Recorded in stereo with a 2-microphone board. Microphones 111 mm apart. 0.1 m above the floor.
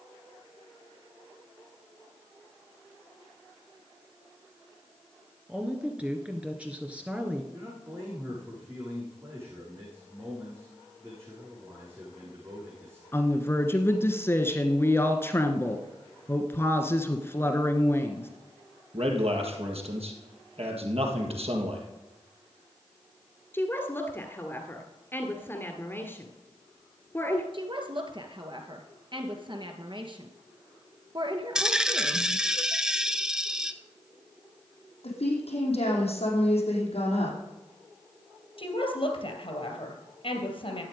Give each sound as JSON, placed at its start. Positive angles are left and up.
{"t": 5.5, "sound": "a woman speaking", "side_deg": -10, "distance_m": 1.7}
{"t": 7.5, "sound": "a man speaking", "side_deg": -20, "distance_m": 7.5}
{"t": 13.1, "sound": "a woman speaking", "side_deg": 20, "distance_m": 1.1}
{"t": 18.9, "sound": "a man speaking", "side_deg": -65, "distance_m": 3.0}
{"t": 23.5, "sound": "a woman speaking", "side_deg": 20, "distance_m": 1.4}
{"t": 27.5, "sound": "a woman speaking", "side_deg": -45, "distance_m": 1.9}
{"t": 31.6, "sound": "a dropped coin", "side_deg": -5, "distance_m": 0.5}
{"t": 35.0, "sound": "a woman speaking", "side_deg": 65, "distance_m": 4.5}
{"t": 38.6, "sound": "a woman speaking", "side_deg": 55, "distance_m": 2.5}